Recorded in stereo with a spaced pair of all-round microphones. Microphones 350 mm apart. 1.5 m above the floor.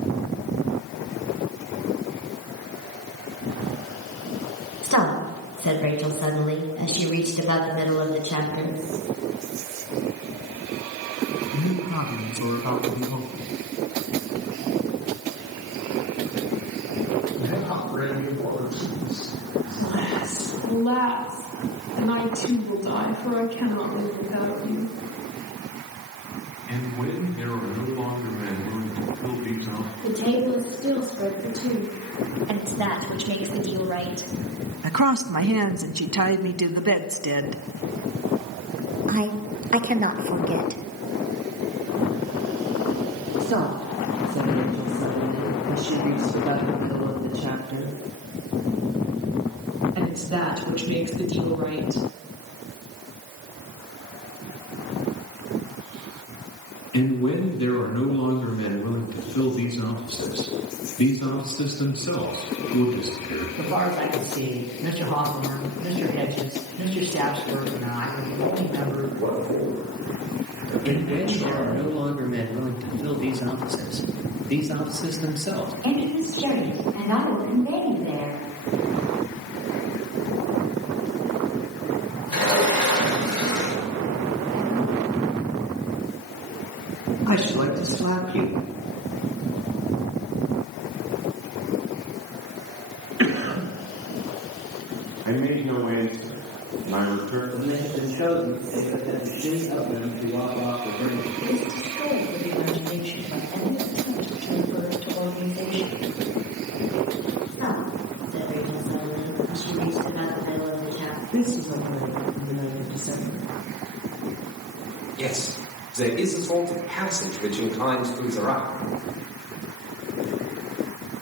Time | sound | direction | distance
4.8 | a woman speaking | 50° left (ahead or behind) | 1.6 m
11.5 | a man speaking | 55° left (ahead or behind) | 1.4 m
17.4 | a man speaking | 65° right (ahead or behind) | 3 m
19.8 | a woman speaking | 35° left (ahead or behind) | 3.5 m
26.7 | a man speaking | 5° right (ahead or behind) | 3.5 m
30.0 | a woman speaking | 35° right (ahead or behind) | 3.5 m
32.5 | a woman speaking | 80° right | 2 m
34.8 | a woman speaking | 65° right (ahead or behind) | 0.5 m
39.1 | a woman speaking | 20° right (ahead or behind) | 0.7 m
43.4 | a woman speaking | 60° right (ahead or behind) | 1.2 m
50.0 | a woman speaking | 40° right (ahead or behind) | 2.5 m
56.9 | a man speaking | 55° left (ahead or behind) | 3 m
63.6 | a man speaking | 65° right (ahead or behind) | 2.5 m
69.2 | a man speaking | 75° right (ahead or behind) | 5 m
70.8 | a man speaking | 30° right (ahead or behind) | 2.5 m
75.8 | a woman speaking | 75° right (ahead or behind) | 6.5 m
82.3 | a sliding door | 85° right | 5 m
87.3 | a man speaking | 55° right (ahead or behind) | 1.5 m
93.2 | a cough | 35° right (ahead or behind) | 1.9 m
95.2 | a man speaking | 75° right (ahead or behind) | 1.6 m
97.5 | a man speaking | 85° right | 3.5 m
101.4 | a woman speaking | 20° left (ahead or behind) | 5 m
107.5 | a woman speaking | 55° right (ahead or behind) | 6.5 m
111.3 | a woman speaking | 30° right (ahead or behind) | 1.7 m
115.2 | a man speaking | centre (ahead or behind) | 3.5 m